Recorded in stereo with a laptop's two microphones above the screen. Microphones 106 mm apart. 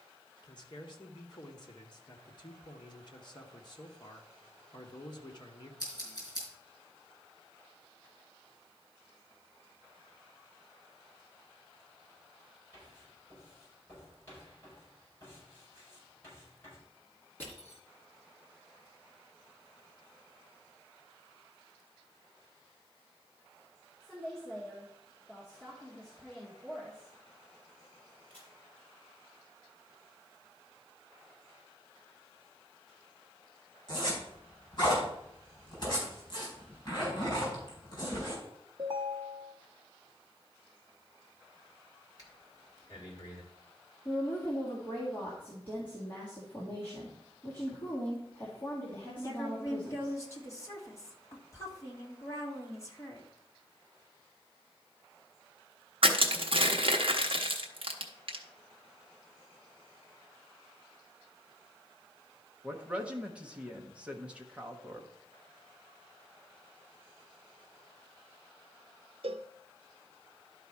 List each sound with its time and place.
0.4 s a man speaking: 45° left (ahead or behind), 1.2 m
5.8 s scissors: 35° left (ahead or behind), 4 m
12.7 s writing: 20° left (ahead or behind), 5.5 m
17.4 s crushing: 20° left (ahead or behind), 2.5 m
24.0 s a woman speaking: 5° left (ahead or behind), 1.7 m
28.3 s a camera shutter: 15° left (ahead or behind), 4 m
33.9 s a zipper: 35° left (ahead or behind), 4 m
38.8 s a ringtone: 45° right (ahead or behind), 1.0 m
42.2 s breathing: 35° left (ahead or behind), 1.8 m
44.0 s a woman speaking: 15° left (ahead or behind), 1.9 m
49.2 s a woman speaking: 30° left (ahead or behind), 1.5 m
56.0 s crushing: 60° right (ahead or behind), 0.9 m
62.6 s a woman speaking: 10° right (ahead or behind), 0.9 m
69.2 s a cowbell: 65° right (ahead or behind), 0.5 m